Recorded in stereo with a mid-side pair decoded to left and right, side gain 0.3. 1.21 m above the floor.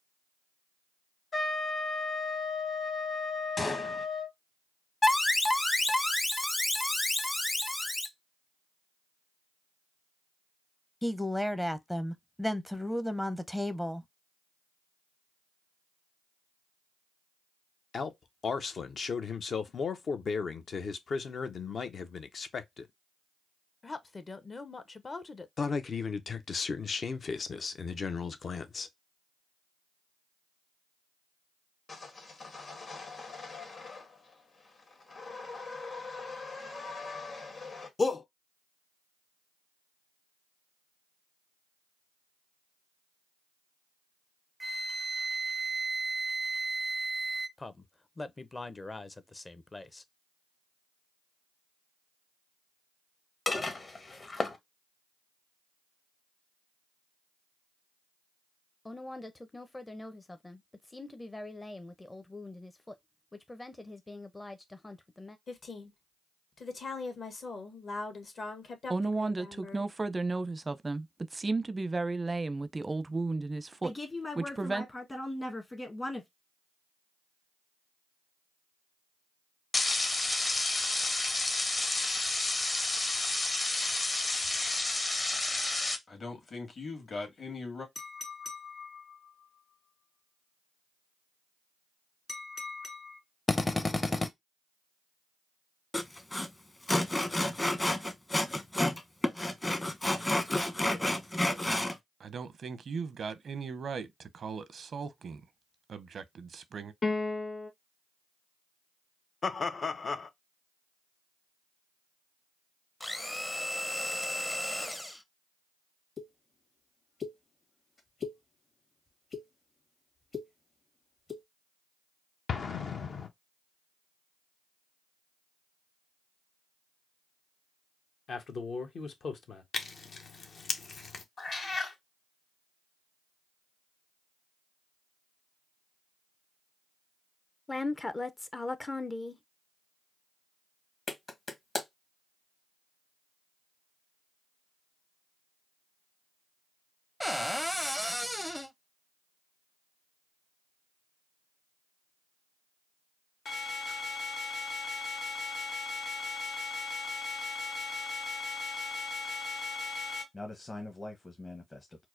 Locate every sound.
1.3 s a trumpet: 45° left, 2 m
3.6 s a gunshot: 40° left, 1.1 m
5.0 s an alarm: 25° left, 0.8 m
11.0 s a woman speaking: 10° left, 0.6 m
17.9 s a man speaking: 65° left, 0.7 m
23.8 s a woman speaking: 40° left, 0.7 m
25.6 s a man speaking: 55° left, 0.6 m
31.9 s sawing: 60° left, 1.6 m
38.0 s a shout: 45° left, 0.5 m
44.6 s a flute: 20° right, 0.5 m
47.6 s a man speaking: 30° left, 0.6 m
53.5 s dishes clattering: 45° left, 1.0 m
58.9 s a woman speaking: 25° left, 0.6 m
65.5 s a woman speaking: 65° left, 1.5 m
68.9 s a woman speaking: 30° right, 0.5 m
73.8 s a woman speaking: 35° left, 1.2 m
79.7 s frying: 35° left, 0.8 m
86.1 s a man speaking: 55° left, 1.7 m
88.0 s a clink: 45° left, 1.8 m
93.5 s a drill: 30° left, 0.7 m
95.9 s sawing: 20° left, 0.9 m
102.2 s a man speaking: 65° right, 0.6 m
107.0 s a piano: 45° left, 1.5 m
109.4 s laughter: 50° left, 0.7 m
113.0 s a blender: 20° left, 0.6 m
116.2 s a pop: 55° left, 1.5 m
122.5 s an explosion: 65° left, 0.7 m
128.3 s a man speaking: 70° left, 1.0 m
129.7 s tearing paper: 65° left, 0.8 m
131.4 s a cat meowing: 55° left, 1.9 m
137.7 s a woman speaking: 35° left, 0.5 m
141.1 s a clap: 45° left, 1.2 m
147.2 s a cupboard door: 10° left, 0.6 m
153.4 s an alarm: 70° left, 1.8 m
160.3 s a man speaking: 35° left, 0.9 m